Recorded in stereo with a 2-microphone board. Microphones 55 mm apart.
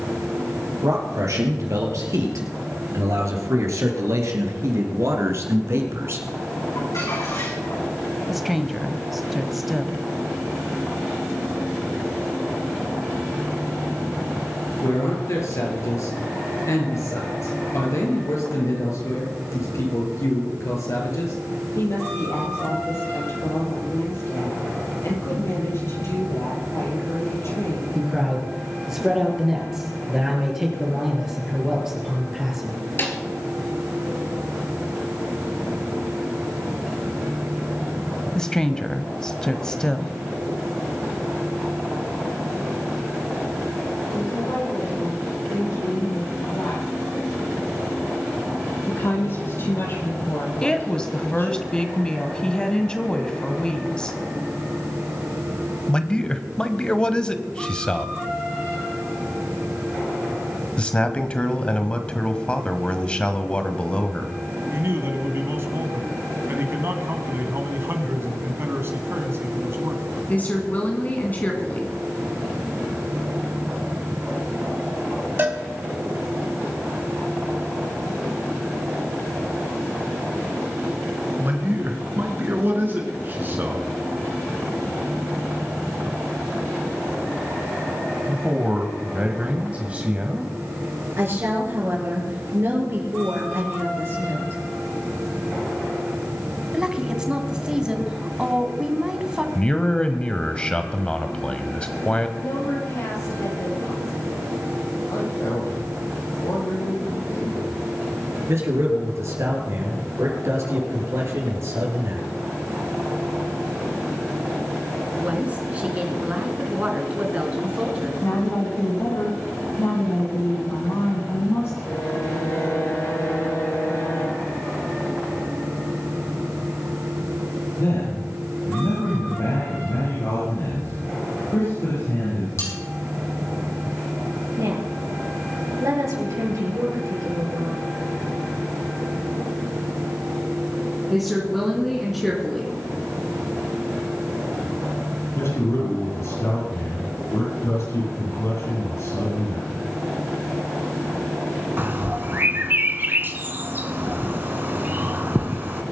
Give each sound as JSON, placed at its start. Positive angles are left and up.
{"t": 0.8, "sound": "a man speaking", "side_deg": -75, "distance_m": 5.0}
{"t": 6.8, "sound": "crumpling", "side_deg": 75, "distance_m": 8.5}
{"t": 8.3, "sound": "a woman speaking", "side_deg": -5, "distance_m": 1.1}
{"t": 14.8, "sound": "a man speaking", "side_deg": 65, "distance_m": 5.0}
{"t": 21.8, "sound": "a woman speaking", "side_deg": 55, "distance_m": 5.5}
{"t": 27.9, "sound": "a man speaking", "side_deg": -10, "distance_m": 4.5}
{"t": 33.0, "sound": "a snare drum", "side_deg": 40, "distance_m": 2.5}
{"t": 38.4, "sound": "a woman speaking", "side_deg": 15, "distance_m": 1.0}
{"t": 44.1, "sound": "a woman speaking", "side_deg": 75, "distance_m": 7.5}
{"t": 48.9, "sound": "a woman speaking", "side_deg": 55, "distance_m": 7.5}
{"t": 50.6, "sound": "a woman speaking", "side_deg": 15, "distance_m": 1.5}
{"t": 55.9, "sound": "a man speaking", "side_deg": 15, "distance_m": 1.0}
{"t": 60.8, "sound": "a man speaking", "side_deg": 20, "distance_m": 1.4}
{"t": 64.7, "sound": "a man speaking", "side_deg": -50, "distance_m": 2.5}
{"t": 70.3, "sound": "a woman speaking", "side_deg": 30, "distance_m": 2.0}
{"t": 75.4, "sound": "a cowbell", "side_deg": -40, "distance_m": 1.9}
{"t": 81.4, "sound": "a man speaking", "side_deg": -40, "distance_m": 3.5}
{"t": 88.3, "sound": "a man speaking", "side_deg": -25, "distance_m": 1.6}
{"t": 91.2, "sound": "a woman speaking", "side_deg": -50, "distance_m": 6.0}
{"t": 96.7, "sound": "a woman speaking", "side_deg": -15, "distance_m": 1.9}
{"t": 99.5, "sound": "a man speaking", "side_deg": 20, "distance_m": 0.9}
{"t": 102.4, "sound": "a woman speaking", "side_deg": 85, "distance_m": 9.5}
{"t": 105.1, "sound": "a man speaking", "side_deg": 80, "distance_m": 7.5}
{"t": 108.5, "sound": "a man speaking", "side_deg": -60, "distance_m": 5.0}
{"t": 115.2, "sound": "a woman speaking", "side_deg": -25, "distance_m": 3.0}
{"t": 118.2, "sound": "a woman speaking", "side_deg": 55, "distance_m": 2.0}
{"t": 121.8, "sound": "a violin", "side_deg": 70, "distance_m": 5.5}
{"t": 127.8, "sound": "a man speaking", "side_deg": 65, "distance_m": 8.0}
{"t": 132.6, "sound": "cutlery clinking", "side_deg": 55, "distance_m": 5.5}
{"t": 134.6, "sound": "a woman speaking", "side_deg": -70, "distance_m": 5.5}
{"t": 141.1, "sound": "a woman speaking", "side_deg": 0, "distance_m": 2.5}
{"t": 145.3, "sound": "a man speaking", "side_deg": 60, "distance_m": 7.5}
{"t": 151.8, "sound": "a bird", "side_deg": -40, "distance_m": 1.1}